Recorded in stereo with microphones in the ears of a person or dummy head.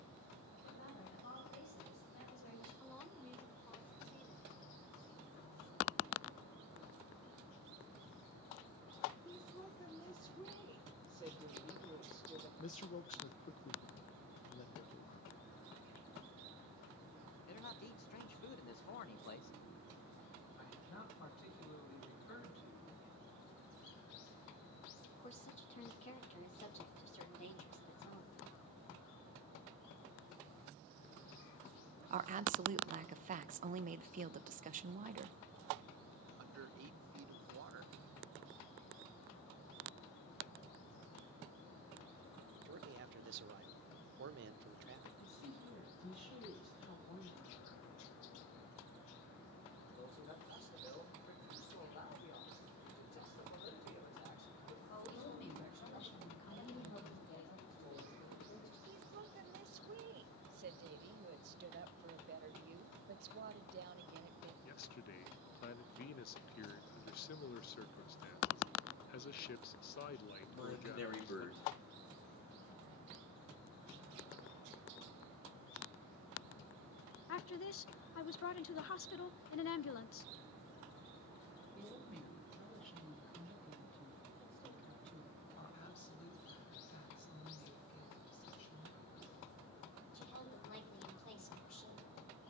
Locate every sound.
0.6 s a woman speaking: 60° left (ahead or behind), 7 m
2.8 s a woman speaking: 5° left (ahead or behind), 1.0 m
9.2 s a woman speaking: 30° left (ahead or behind), 2.5 m
12.6 s a man speaking: 45° left (ahead or behind), 0.5 m
17.5 s a man speaking: 60° left (ahead or behind), 0.7 m
20.6 s a man speaking: 75° left (ahead or behind), 6 m
25.2 s a woman speaking: 45° left (ahead or behind), 2.0 m
32.1 s a woman speaking: 35° right (ahead or behind), 0.6 m
36.4 s a man speaking: 65° right (ahead or behind), 0.8 m
42.6 s a man speaking: 65° right (ahead or behind), 0.8 m
45.2 s a woman speaking: 75° left (ahead or behind), 6 m
50.0 s a man speaking: 60° left (ahead or behind), 4 m
55.1 s a woman speaking: 55° left (ahead or behind), 6 m
56.5 s a woman speaking: 75° left (ahead or behind), 7.5 m
58.9 s a woman speaking: 60° right (ahead or behind), 0.9 m
64.6 s a man speaking: 45° left (ahead or behind), 0.5 m
70.5 s a man speaking: 80° left, 2 m
77.3 s a woman speaking: 65° left (ahead or behind), 0.5 m
81.7 s a woman speaking: 15° left (ahead or behind), 5 m
85.5 s a woman speaking: 55° left (ahead or behind), 5.5 m
90.1 s a woman speaking: 85° left, 4.5 m